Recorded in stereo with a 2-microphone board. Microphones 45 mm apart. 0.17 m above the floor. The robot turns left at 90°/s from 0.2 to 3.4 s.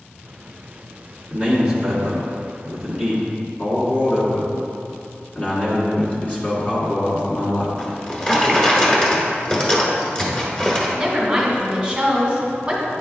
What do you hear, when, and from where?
1.3 s a man speaking: 35° right, 1.5 m; by 7.7 s 135° left, 1.5 m
7.8 s a drawer: 15° left (ahead or behind), 1.2 m
11.0 s a woman speaking: 25° right (ahead or behind), 1.2 m